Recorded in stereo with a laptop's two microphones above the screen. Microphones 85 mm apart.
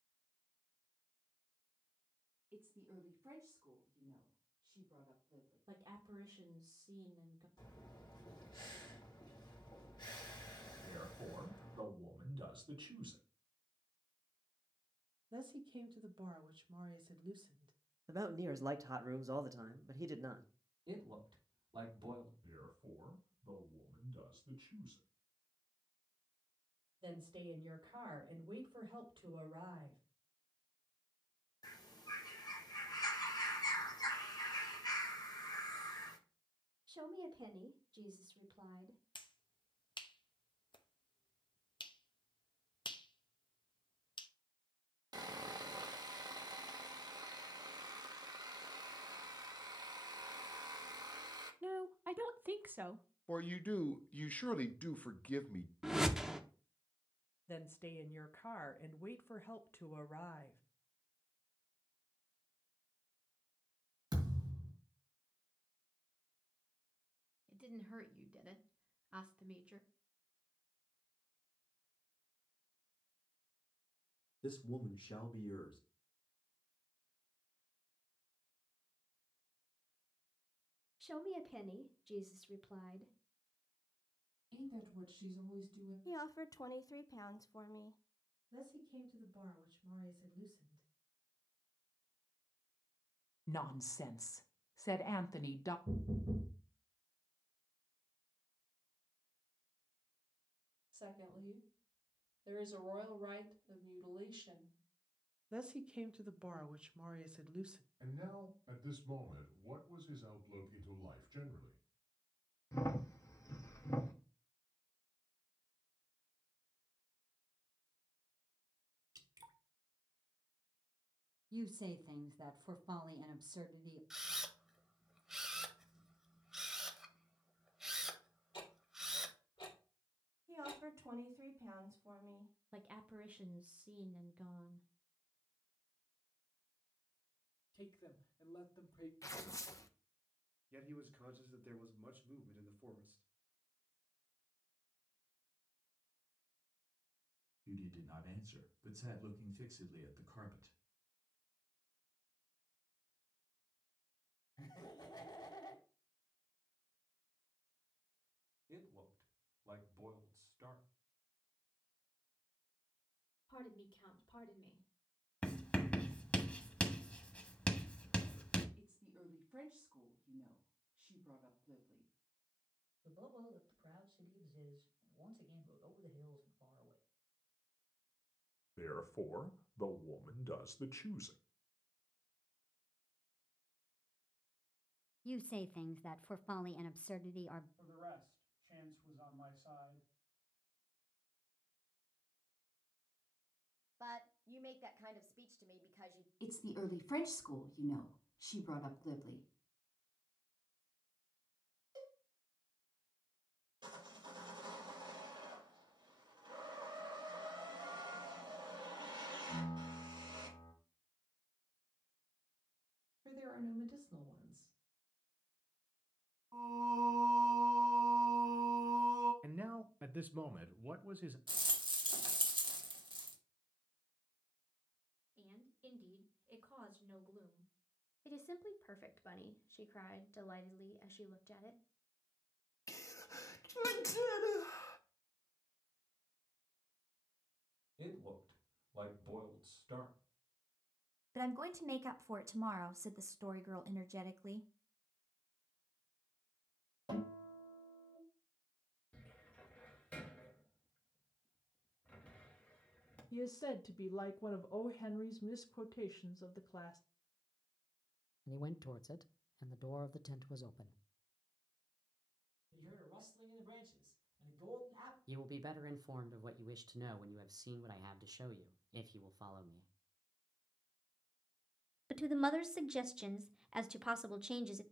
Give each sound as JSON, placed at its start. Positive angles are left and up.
{"t": 2.5, "sound": "a woman speaking", "side_deg": -20, "distance_m": 1.3}
{"t": 5.7, "sound": "a woman speaking", "side_deg": -65, "distance_m": 1.6}
{"t": 7.6, "sound": "breathing", "side_deg": 60, "distance_m": 2.0}
{"t": 10.8, "sound": "a man speaking", "side_deg": -80, "distance_m": 3.0}
{"t": 15.3, "sound": "a woman speaking", "side_deg": -70, "distance_m": 1.3}
{"t": 18.1, "sound": "a man speaking", "side_deg": -40, "distance_m": 0.9}
{"t": 20.9, "sound": "a man speaking", "side_deg": -75, "distance_m": 3.5}
{"t": 22.4, "sound": "a man speaking", "side_deg": -80, "distance_m": 5.5}
{"t": 27.0, "sound": "a woman speaking", "side_deg": -85, "distance_m": 3.5}
{"t": 31.6, "sound": "a bird", "side_deg": 50, "distance_m": 1.2}
{"t": 36.9, "sound": "a woman speaking", "side_deg": -60, "distance_m": 1.2}
{"t": 39.1, "sound": "a finger snap", "side_deg": 70, "distance_m": 0.7}
{"t": 45.1, "sound": "sawing", "side_deg": -55, "distance_m": 1.0}
{"t": 51.6, "sound": "a woman speaking", "side_deg": -20, "distance_m": 0.7}
{"t": 53.3, "sound": "a man speaking", "side_deg": 15, "distance_m": 0.9}
{"t": 55.8, "sound": "a whoosh", "side_deg": -5, "distance_m": 1.0}
{"t": 57.5, "sound": "a woman speaking", "side_deg": 25, "distance_m": 0.9}
{"t": 64.1, "sound": "a thud", "side_deg": -60, "distance_m": 4.0}
{"t": 67.5, "sound": "a woman speaking", "side_deg": -15, "distance_m": 0.9}
{"t": 74.4, "sound": "a man speaking", "side_deg": 75, "distance_m": 1.9}
{"t": 81.0, "sound": "a woman speaking", "side_deg": 0, "distance_m": 0.7}
{"t": 84.5, "sound": "a woman speaking", "side_deg": -85, "distance_m": 5.0}
{"t": 86.0, "sound": "a woman speaking", "side_deg": 45, "distance_m": 0.5}
{"t": 88.5, "sound": "a woman speaking", "side_deg": -65, "distance_m": 5.0}
{"t": 93.5, "sound": "a woman speaking", "side_deg": 40, "distance_m": 0.9}
{"t": 95.9, "sound": "knocking", "side_deg": -75, "distance_m": 2.5}
{"t": 100.9, "sound": "a woman speaking", "side_deg": -75, "distance_m": 2.5}
{"t": 105.5, "sound": "a woman speaking", "side_deg": -10, "distance_m": 0.6}
{"t": 108.0, "sound": "a man speaking", "side_deg": -65, "distance_m": 5.5}
{"t": 112.7, "sound": "a crack", "side_deg": 40, "distance_m": 0.7}
{"t": 119.2, "sound": "dripping", "side_deg": -50, "distance_m": 1.3}
{"t": 121.5, "sound": "a woman speaking", "side_deg": -55, "distance_m": 1.1}
{"t": 124.1, "sound": "a camera shutter", "side_deg": -5, "distance_m": 1.3}
{"t": 128.5, "sound": "ticking", "side_deg": 80, "distance_m": 2.0}
{"t": 130.5, "sound": "a woman speaking", "side_deg": -35, "distance_m": 2.0}
{"t": 132.7, "sound": "a woman speaking", "side_deg": -15, "distance_m": 0.6}
{"t": 137.7, "sound": "a man speaking", "side_deg": 65, "distance_m": 2.0}
{"t": 139.2, "sound": "tearing paper", "side_deg": 40, "distance_m": 0.8}
{"t": 140.7, "sound": "a man speaking", "side_deg": -20, "distance_m": 1.5}
{"t": 147.7, "sound": "a man speaking", "side_deg": -40, "distance_m": 2.5}
{"t": 154.6, "sound": "laughter", "side_deg": 60, "distance_m": 2.5}
{"t": 158.7, "sound": "a man speaking", "side_deg": -40, "distance_m": 1.8}
{"t": 163.5, "sound": "a woman speaking", "side_deg": 70, "distance_m": 2.0}
{"t": 165.4, "sound": "writing", "side_deg": 15, "distance_m": 1.3}
{"t": 168.8, "sound": "a woman speaking", "side_deg": -25, "distance_m": 1.4}
{"t": 173.0, "sound": "a man speaking", "side_deg": -85, "distance_m": 4.5}
{"t": 178.8, "sound": "a man speaking", "side_deg": 35, "distance_m": 0.8}
{"t": 185.2, "sound": "a woman speaking", "side_deg": 15, "distance_m": 0.6}
{"t": 187.8, "sound": "a man speaking", "side_deg": -70, "distance_m": 5.5}
{"t": 194.0, "sound": "a woman speaking", "side_deg": -35, "distance_m": 0.9}
{"t": 196.4, "sound": "a woman speaking", "side_deg": 50, "distance_m": 2.0}
{"t": 201.9, "sound": "a cowbell", "side_deg": -55, "distance_m": 2.5}
{"t": 203.8, "sound": "sawing", "side_deg": -75, "distance_m": 5.0}
{"t": 209.5, "sound": "a piano", "side_deg": 65, "distance_m": 2.5}
{"t": 213.2, "sound": "a woman speaking", "side_deg": -75, "distance_m": 3.0}
{"t": 216.5, "sound": "singing", "side_deg": -50, "distance_m": 1.8}
{"t": 219.4, "sound": "a man speaking", "side_deg": -20, "distance_m": 0.6}
{"t": 221.5, "sound": "a rattle", "side_deg": -70, "distance_m": 1.2}
{"t": 225.4, "sound": "a woman speaking", "side_deg": -20, "distance_m": 1.8}
{"t": 228.2, "sound": "a woman speaking", "side_deg": 30, "distance_m": 1.2}
{"t": 232.9, "sound": "a sneeze", "side_deg": 40, "distance_m": 1.1}
{"t": 238.0, "sound": "a man speaking", "side_deg": -80, "distance_m": 4.5}
{"t": 241.3, "sound": "a woman speaking", "side_deg": -35, "distance_m": 0.8}
{"t": 247.1, "sound": "a guitar", "side_deg": -65, "distance_m": 4.5}
{"t": 249.1, "sound": "a cupboard door", "side_deg": 15, "distance_m": 1.0}
{"t": 253.3, "sound": "a woman speaking", "side_deg": 45, "distance_m": 0.5}
{"t": 258.5, "sound": "a man speaking", "side_deg": 50, "distance_m": 0.5}
{"t": 262.7, "sound": "a man speaking", "side_deg": -80, "distance_m": 5.5}
{"t": 265.3, "sound": "a man speaking", "side_deg": -50, "distance_m": 0.6}
{"t": 272.1, "sound": "a woman speaking", "side_deg": -10, "distance_m": 0.6}